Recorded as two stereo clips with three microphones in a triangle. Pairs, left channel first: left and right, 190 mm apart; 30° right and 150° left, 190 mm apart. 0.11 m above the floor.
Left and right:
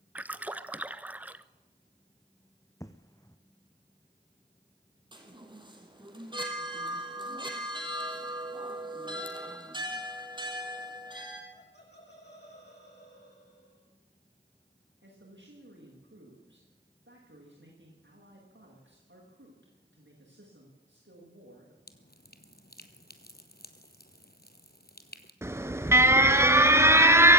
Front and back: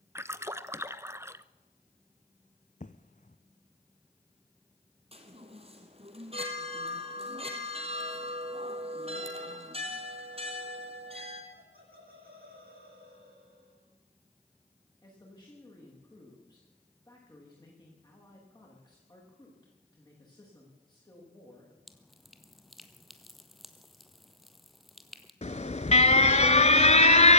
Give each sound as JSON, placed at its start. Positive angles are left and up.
{"t": 0.1, "sound": "a splash", "azimuth_deg": -160, "distance_m": 0.6}
{"t": 2.8, "sound": "an explosion", "azimuth_deg": 15, "distance_m": 1.4}
{"t": 5.1, "sound": "a chime", "azimuth_deg": -155, "distance_m": 2.5}
{"t": 11.5, "sound": "laughter", "azimuth_deg": 115, "distance_m": 7.5}
{"t": 15.0, "sound": "a man speaking", "azimuth_deg": -100, "distance_m": 10.0}
{"t": 21.9, "sound": "dripping", "azimuth_deg": 60, "distance_m": 1.3}
{"t": 25.4, "sound": "an alarm", "azimuth_deg": -20, "distance_m": 0.9}